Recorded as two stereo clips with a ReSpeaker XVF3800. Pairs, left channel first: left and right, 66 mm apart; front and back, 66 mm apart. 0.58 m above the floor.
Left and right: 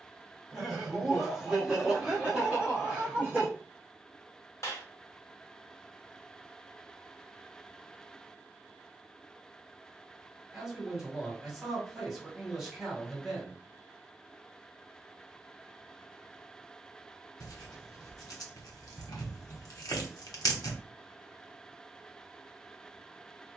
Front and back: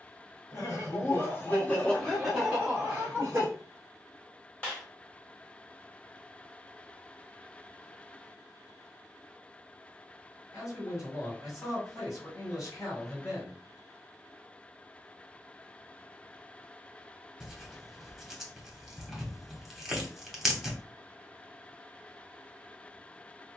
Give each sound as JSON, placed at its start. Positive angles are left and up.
{"t": 0.5, "sound": "laughter", "azimuth_deg": 0, "distance_m": 1.8}
{"t": 4.6, "sound": "a clap", "azimuth_deg": 65, "distance_m": 1.1}
{"t": 10.5, "sound": "a man speaking", "azimuth_deg": -5, "distance_m": 1.9}
{"t": 17.4, "sound": "tearing paper", "azimuth_deg": 95, "distance_m": 0.8}